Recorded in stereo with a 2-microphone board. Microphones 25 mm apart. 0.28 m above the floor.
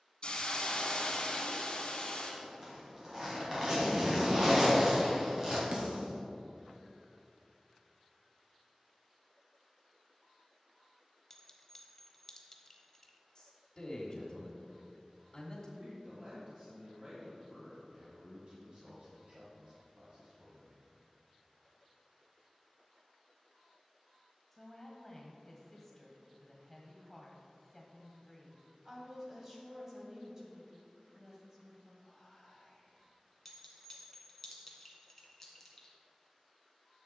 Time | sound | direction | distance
0.2 | a hiss | 40° left (ahead or behind) | 1.7 m
2.4 | a zipper | 30° right (ahead or behind) | 2.5 m
5.7 | a snare drum | 55° right (ahead or behind) | 1.5 m
11.3 | a clink | 20° left (ahead or behind) | 0.9 m
13.3 | a man speaking | 25° left (ahead or behind) | 1.2 m
15.8 | a man speaking | 45° right (ahead or behind) | 2 m
17.9 | a man speaking | 55° right (ahead or behind) | 1.9 m
24.5 | a woman speaking | 15° left (ahead or behind) | 1.6 m
28.9 | a woman speaking | 20° right (ahead or behind) | 1.8 m
32.0 | whispering | 10° left (ahead or behind) | 2 m
33.5 | a clink | 5° left (ahead or behind) | 1.6 m